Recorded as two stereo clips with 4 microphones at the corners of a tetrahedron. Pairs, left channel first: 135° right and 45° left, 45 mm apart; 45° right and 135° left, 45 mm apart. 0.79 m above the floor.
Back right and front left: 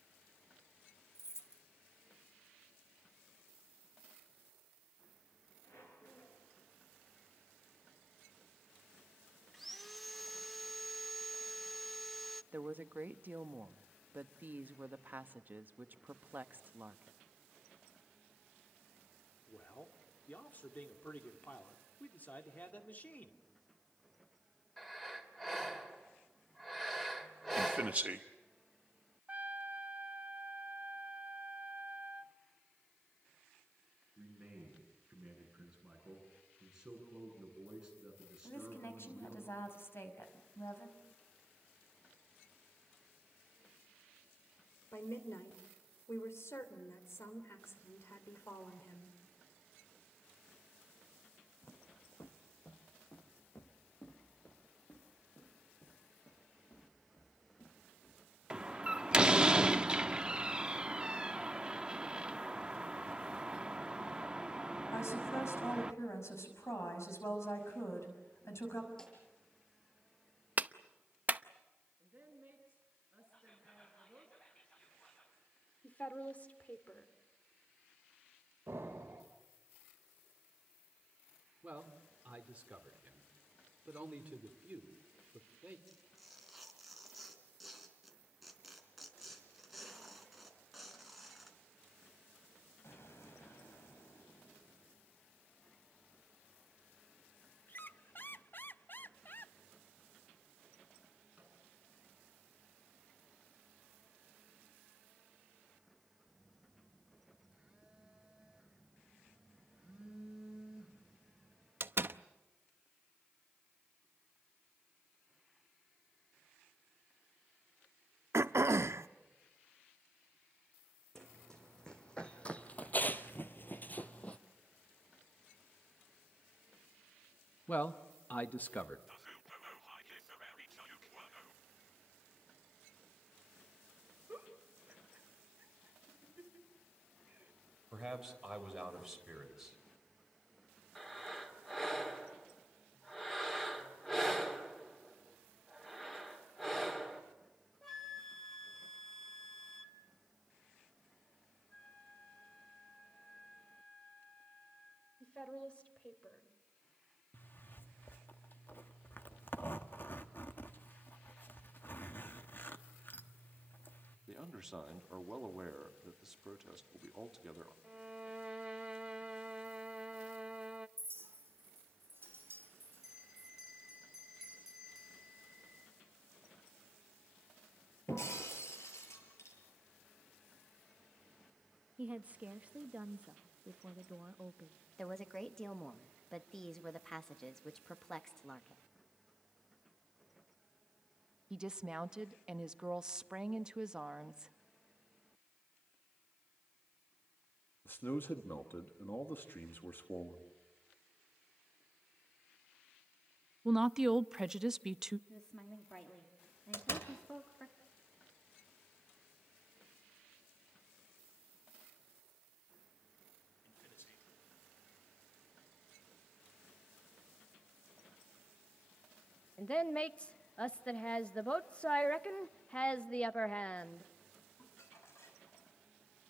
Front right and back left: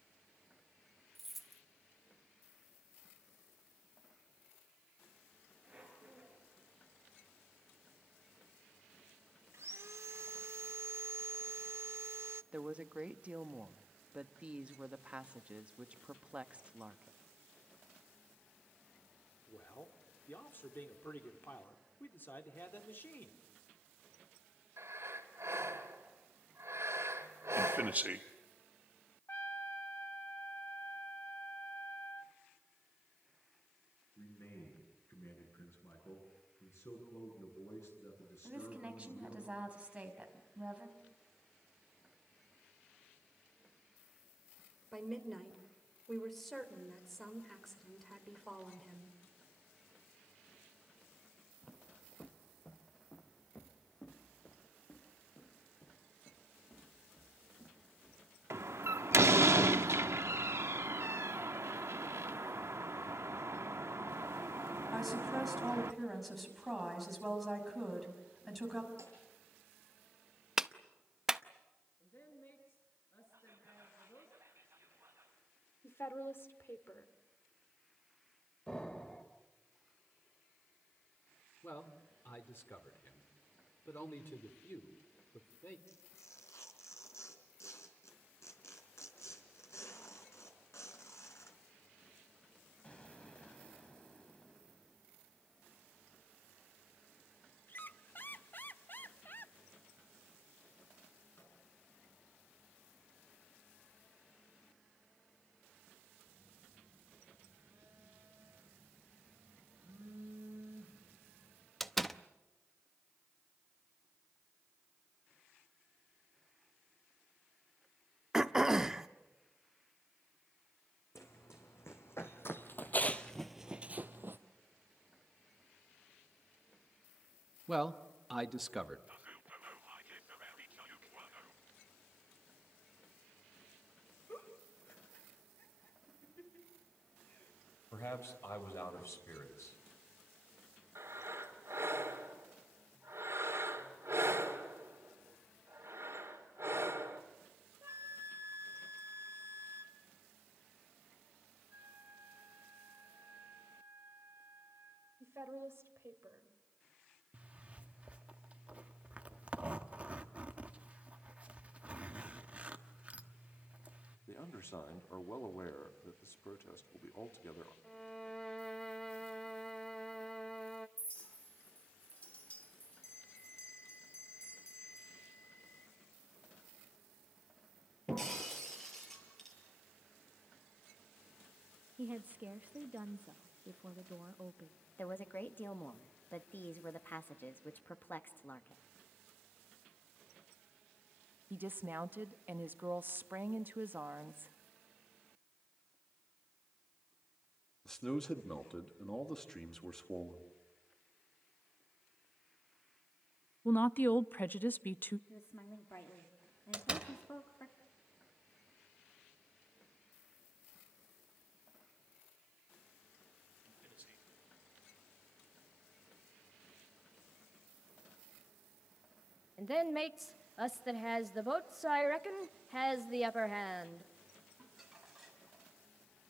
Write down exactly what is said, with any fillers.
There was a great deal more, but these were the passages which perplexed Larkin. Well, the officer being a pretty good pilot, we decided to have that machine. Infinity. Remain, commanded Prince Michael, and so clothe your voice that the disturb... In this connection, I desire to state that, Reverend, by midnight, we were certain that some accident had befallen him. I suppressed all appearance of surprise as well as I could, and took up... And then makes us the Federalist paper. Well, I discovered him, but only to the few, but they... Well, I discovered. Perhaps I was out of spirits. The Federalist paper. The undersigned are well aware that this protest will be altogether... He had scarcely done so before the door opened. There was a great deal more, but these were the passages which perplexed Larkin. He dismounted, and his girl sprang into his arms. The snows had melted, and all the streams were swollen. Will not the old prejudice be too... He was smiling brightly, and he he spoke for... And then makes us that has the votes, I reckon, has the upper hand.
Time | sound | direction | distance
1.1 | keys jangling | 135° right | 1.0 m
5.6 | a squeak | 150° right | 5.5 m
9.5 | sawing | 140° left | 0.6 m
12.5 | a woman speaking | 80° left | 0.9 m
19.5 | a man speaking | 85° right | 2.5 m
24.8 | breathing | 145° left | 3 m
27.6 | a man speaking | 95° left | 0.9 m
29.3 | a trumpet | 10° right | 2 m
34.2 | a man speaking | 25° right | 9 m
38.4 | a woman speaking | 160° right | 4.5 m
44.9 | a woman speaking | 130° right | 3.5 m
51.6 | footsteps | 110° right | 1.5 m
58.5 | a door slam | 115° left | 0.7 m
64.9 | a woman speaking | 135° right | 6 m
69.0 | a snare drum | 150° left | 9 m
70.6 | a clap | 65° left | 0.7 m
72.0 | a woman speaking | 15° right | 8.5 m
73.3 | whispering | 160° left | 4.5 m
75.8 | a woman speaking | 80° right | 2 m
78.7 | an explosion | 20° left | 2.5 m
81.6 | a man speaking | 10° right | 2 m
85.9 | tearing paper | 40° right | 3.5 m
92.8 | an explosion | 115° right | 3.5 m
97.7 | a squeak | 90° right | 0.6 m
101.4 | a microwave | 20° right | 9 m
106.2 | a phone buzzing | 125° left | 2.5 m
111.8 | a door slam | 40° left | 0.7 m
118.3 | throat clearing | 55° left | 0.7 m
121.2 | running footsteps | 55° right | 3.5 m
127.7 | a man speaking | 145° right | 1.1 m
129.1 | whispering | 135° left | 0.7 m
134.3 | a giggle | 5° right | 2.5 m
137.9 | a man speaking | 30° right | 4.5 m
140.9 | breathing | 145° left | 3 m
147.8 | a flute | 145° left | 1.5 m
151.7 | a flute | straight behind | 10 m
155.2 | a woman speaking | 160° left | 2.5 m
157.3 | a zipper | 170° right | 1.3 m
164.3 | a man speaking | 30° right | 1.8 m
167.8 | a violin | 15° left | 0.9 m
171.0 | a clink | 10° left | 4 m
173.0 | a bell | 35° right | 5 m
178.1 | breaking glass | 125° right | 6.5 m
182.0 | a woman speaking | 95° left | 0.9 m
185.0 | a woman speaking | 60° right | 1.1 m
191.5 | a woman speaking | 115° left | 0.9 m
197.8 | a man speaking | 120° right | 1.6 m
203.7 | a woman speaking | 25° right | 0.5 m
205.3 | a woman speaking | 60° right | 1.7 m
206.7 | a door slam | 155° right | 2 m
213.6 | a man speaking | 165° right | 5.5 m
219.6 | a woman speaking | 145° right | 0.7 m
224.6 | crumpling | 140° right | 5.5 m